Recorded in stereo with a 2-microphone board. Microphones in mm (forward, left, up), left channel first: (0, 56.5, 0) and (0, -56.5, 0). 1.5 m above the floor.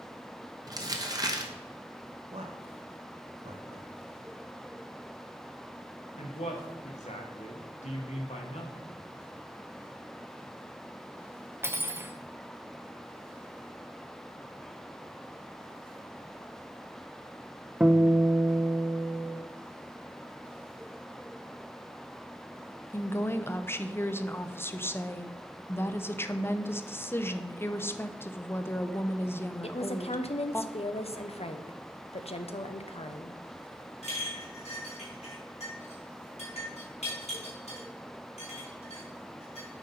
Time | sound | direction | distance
0.7 | crumpling | 35° right (ahead or behind) | 1.0 m
2.3 | a man speaking | 65° right (ahead or behind) | 0.9 m
6.2 | a man speaking | 85° left | 1.5 m
11.6 | cutlery clinking | 20° right (ahead or behind) | 0.6 m
17.8 | a guitar | 10° right (ahead or behind) | 0.6 m
22.9 | a woman speaking | 20° left (ahead or behind) | 0.5 m
29.6 | a woman speaking | 60° left (ahead or behind) | 0.6 m
34.0 | a clink | 75° left (ahead or behind) | 3.5 m